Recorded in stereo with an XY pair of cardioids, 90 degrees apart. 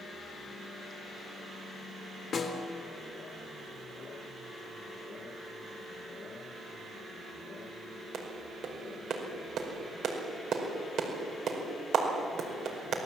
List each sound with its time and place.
2.3 s a snare drum: 55° left, 3 m
8.1 s a clap: 70° right, 5 m